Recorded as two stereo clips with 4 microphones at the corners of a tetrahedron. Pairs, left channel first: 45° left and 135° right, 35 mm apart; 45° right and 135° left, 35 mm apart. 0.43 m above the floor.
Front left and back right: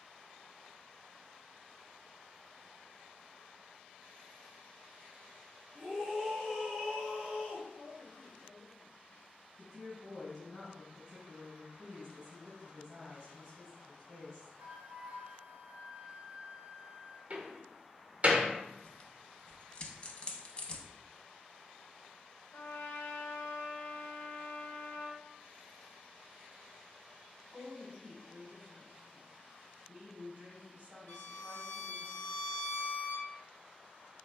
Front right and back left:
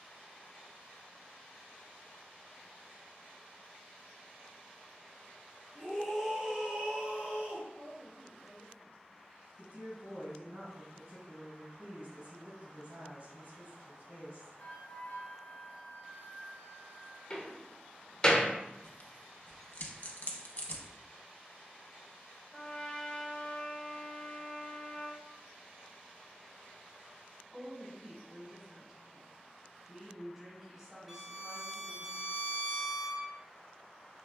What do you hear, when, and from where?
5.8 s a scream: 50° right, 1.1 m; by 7.6 s 155° left, 1.7 m
7.7 s a woman speaking: 15° right, 1.1 m
9.6 s a woman speaking: 160° left, 1.9 m
14.6 s a flute: 90° right, 0.7 m
17.3 s a door slam: 105° right, 0.7 m
18.8 s tearing paper: 10° right, 0.6 m
22.5 s a trumpet: 30° left, 0.6 m
27.5 s a woman speaking: 160° right, 1.2 m
31.1 s a violin: 50° left, 0.7 m